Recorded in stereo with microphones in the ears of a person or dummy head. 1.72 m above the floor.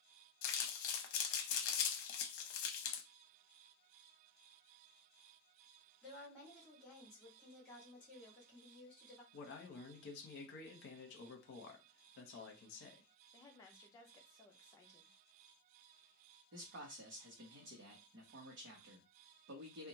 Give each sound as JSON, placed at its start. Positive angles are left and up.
{"t": 0.4, "sound": "crumpling", "side_deg": 75, "distance_m": 0.7}
{"t": 6.0, "sound": "a woman speaking", "side_deg": 10, "distance_m": 1.5}
{"t": 9.3, "sound": "a man speaking", "side_deg": 65, "distance_m": 0.8}
{"t": 13.3, "sound": "a woman speaking", "side_deg": 20, "distance_m": 0.6}
{"t": 16.5, "sound": "a man speaking", "side_deg": -60, "distance_m": 0.7}